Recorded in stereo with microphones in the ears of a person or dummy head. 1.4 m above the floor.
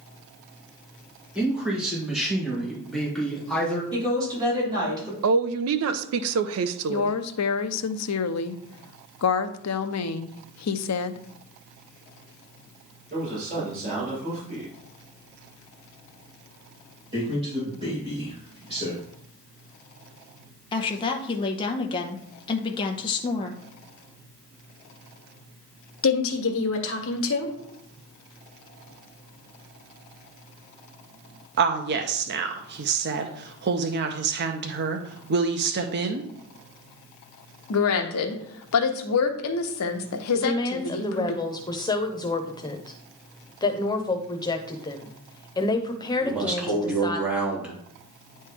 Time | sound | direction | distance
1.4 | a man speaking | 10° right (ahead or behind) | 4 m
3.9 | a woman speaking | 25° right (ahead or behind) | 4 m
5.2 | a woman speaking | 85° right | 0.7 m
6.9 | a woman speaking | 80° left | 0.6 m
13.1 | a man speaking | 50° right (ahead or behind) | 4 m
17.1 | a man speaking | 30° right (ahead or behind) | 2.5 m
20.7 | a woman speaking | 25° left (ahead or behind) | 0.7 m
26.0 | a woman speaking | 70° left (ahead or behind) | 1.3 m
31.6 | a woman speaking | 45° right (ahead or behind) | 0.6 m
37.7 | a woman speaking | 80° left | 0.9 m
40.3 | a woman speaking | 25° left (ahead or behind) | 0.7 m
46.2 | a man speaking | 10° right (ahead or behind) | 2.5 m